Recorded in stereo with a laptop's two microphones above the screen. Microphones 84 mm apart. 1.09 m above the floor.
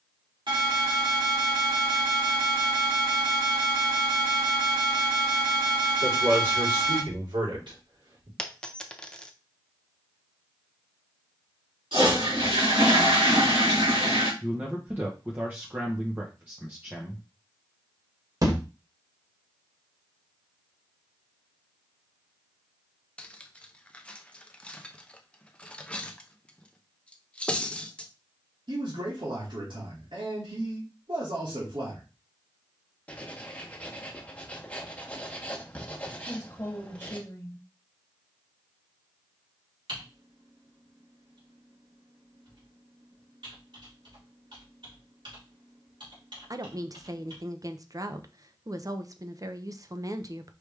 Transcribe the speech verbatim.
Such was her sweeping verdict. "You'll never put up with our scrambling breakfast, Miss Channing." He was grateful after a time, and he was also flattered. It's cold chewing. I don't mean to say anything against Drought, who has always been a very useful man to your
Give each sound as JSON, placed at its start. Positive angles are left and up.
{"t": 0.5, "sound": "an alarm", "side_deg": -80, "distance_m": 2.5}
{"t": 6.0, "sound": "a man speaking", "side_deg": -75, "distance_m": 3.0}
{"t": 8.4, "sound": "a dropped coin", "side_deg": 10, "distance_m": 0.6}
{"t": 11.9, "sound": "a toilet flushing", "side_deg": -75, "distance_m": 2.5}
{"t": 14.4, "sound": "a man speaking", "side_deg": -20, "distance_m": 1.1}
{"t": 18.4, "sound": "a thud", "side_deg": -45, "distance_m": 1.1}
{"t": 23.2, "sound": "cutlery clinking", "side_deg": 15, "distance_m": 0.8}
{"t": 28.7, "sound": "a man speaking", "side_deg": -75, "distance_m": 1.9}
{"t": 33.1, "sound": "writing", "side_deg": 15, "distance_m": 1.4}
{"t": 36.3, "sound": "a woman speaking", "side_deg": 30, "distance_m": 1.4}
{"t": 39.9, "sound": "typing on a keyboard", "side_deg": -70, "distance_m": 3.0}
{"t": 46.5, "sound": "a woman speaking", "side_deg": -45, "distance_m": 0.6}